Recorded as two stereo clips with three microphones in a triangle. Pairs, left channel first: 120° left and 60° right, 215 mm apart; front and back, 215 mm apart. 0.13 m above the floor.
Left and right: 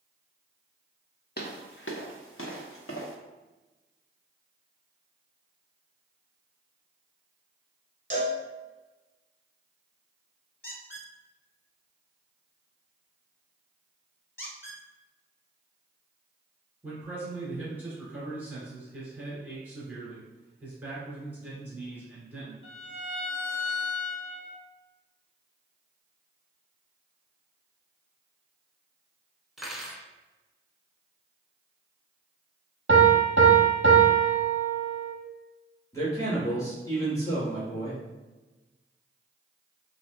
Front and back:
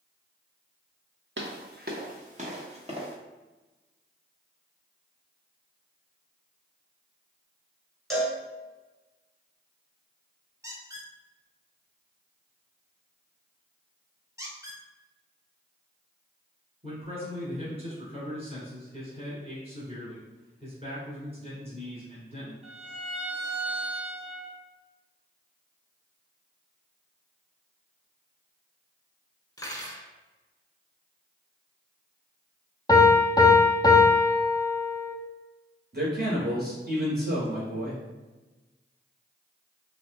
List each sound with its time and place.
1.4 s footsteps: 155° left, 0.7 m; by 3.2 s 115° left, 1.3 m
8.1 s a cowbell: 90° right, 1.2 m
10.6 s a squeak: 110° left, 0.6 m
16.8 s a man speaking: 140° right, 1.9 m
22.6 s a violin: 125° left, 0.8 m
29.6 s cutlery clinking: 25° left, 0.6 m
32.9 s a piano: 75° right, 0.7 m
35.9 s a man speaking: 170° right, 1.7 m